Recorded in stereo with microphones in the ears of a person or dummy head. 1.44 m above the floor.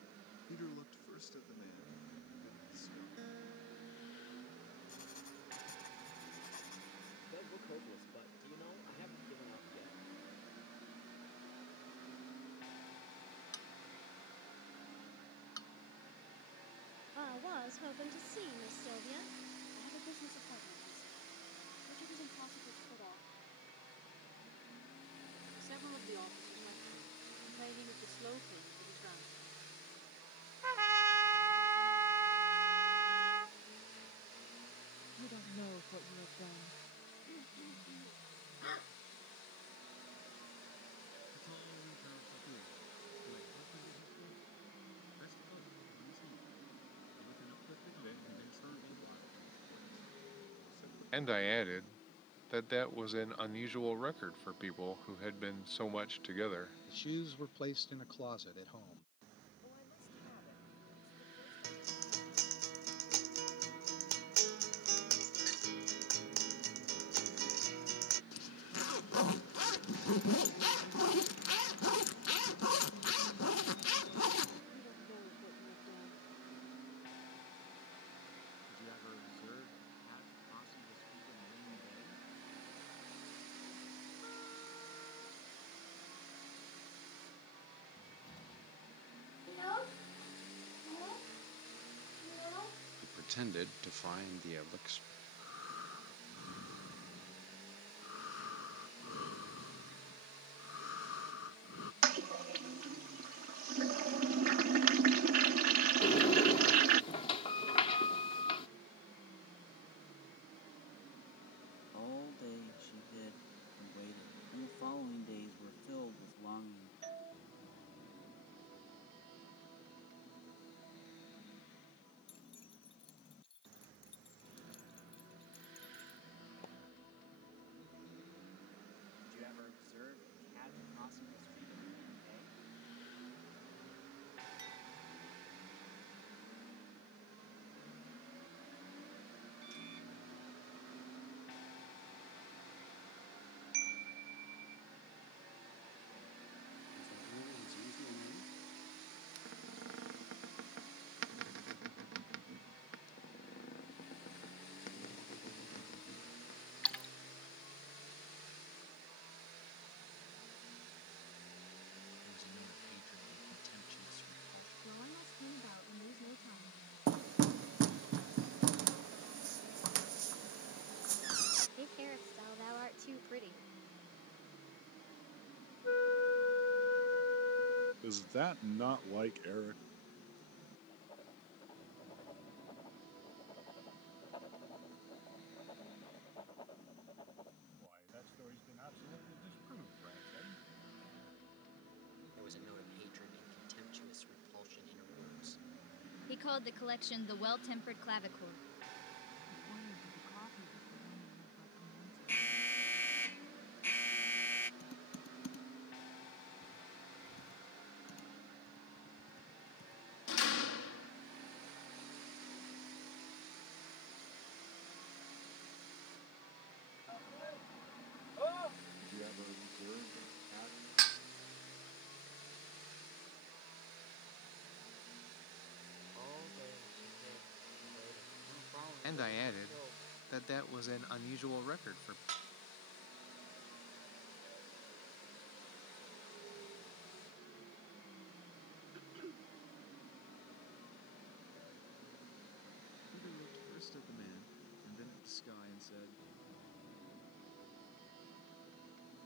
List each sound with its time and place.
0.5 s a man speaking: 80° left; by 3.1 s 65° left (ahead or behind)
3.2 s a guitar: 75° right (ahead or behind)
4.9 s writing: 40° left (ahead or behind)
7.2 s a man speaking: 40° left (ahead or behind)
13.5 s a bell: 15° left (ahead or behind)
17.1 s a woman speaking: 40° right (ahead or behind)
19.8 s a woman speaking: 40° left (ahead or behind)
25.6 s a woman speaking: 60° right (ahead or behind)
30.6 s a trumpet: 15° right (ahead or behind)
35.2 s a woman speaking: 40° left (ahead or behind)
37.3 s throat clearing: 45° left (ahead or behind)
38.6 s a dog barking: 65° left (ahead or behind)
41.3 s a man speaking: 75° left (ahead or behind)
48.0 s a man speaking: 75° left (ahead or behind)
51.1 s a man speaking: 5° left (ahead or behind)
56.9 s a man speaking: 30° left (ahead or behind)
59.6 s a woman speaking: 45° left (ahead or behind)
61.6 s a guitar: 60° right (ahead or behind)
68.3 s a zipper: 90° left
74.7 s a woman speaking: 45° left (ahead or behind)
78.7 s a man speaking: 25° left (ahead or behind)
84.2 s a trumpet: 20° left (ahead or behind)
88.0 s a cupboard door: 35° left (ahead or behind)
89.5 s a child speaking: 20° left (ahead or behind)
93.0 s a man speaking: 65° right (ahead or behind)
95.1 s breathing: 65° left (ahead or behind)
102.0 s a toilet flushing: 50° right (ahead or behind)
106.0 s a sliding door: 35° left (ahead or behind)
111.9 s a man speaking: 50° left (ahead or behind)
117.0 s a doorbell: 35° right (ahead or behind)
122.3 s keys jangling: 25° left (ahead or behind)
126.6 s a splash: 40° left (ahead or behind)
129.2 s a man speaking: 55° right (ahead or behind)
134.6 s a clink: 25° right (ahead or behind)
139.6 s a microwave: 80° right
143.7 s a chime: 65° right (ahead or behind)
146.9 s a man speaking: 80° left
149.3 s a squeak: 75° right (ahead or behind)
153.1 s a squeak: 40° left (ahead or behind)
156.8 s a splash: 10° left (ahead or behind)
162.2 s a man speaking: 85° left
164.8 s a woman speaking: 75° left (ahead or behind)
167.1 s knocking: 80° right
171.8 s a woman speaking: 45° right (ahead or behind)
175.8 s a flute: 65° left (ahead or behind)
178.0 s a man speaking: 55° right (ahead or behind)
180.9 s writing: 30° left (ahead or behind)
187.8 s a man speaking: 10° right (ahead or behind)
192.4 s a man speaking: 85° right
196.3 s a woman speaking: 65° left (ahead or behind)
199.5 s a woman speaking: 10° left (ahead or behind)
202.3 s an alarm: 5° left (ahead or behind)
204.8 s typing on a keyboard: 85° left
210.3 s a door slam: 80° left
217.1 s a shout: 15° left (ahead or behind)
219.0 s a man speaking: 40° right (ahead or behind)
221.0 s dishes clattering: 60° right (ahead or behind)
226.2 s a man speaking: 35° right (ahead or behind)
229.0 s a man speaking: 75° left (ahead or behind)
232.3 s dishes clattering: 40° right (ahead or behind)
238.9 s throat clearing: 30° right (ahead or behind)
243.1 s a man speaking: 65° left (ahead or behind)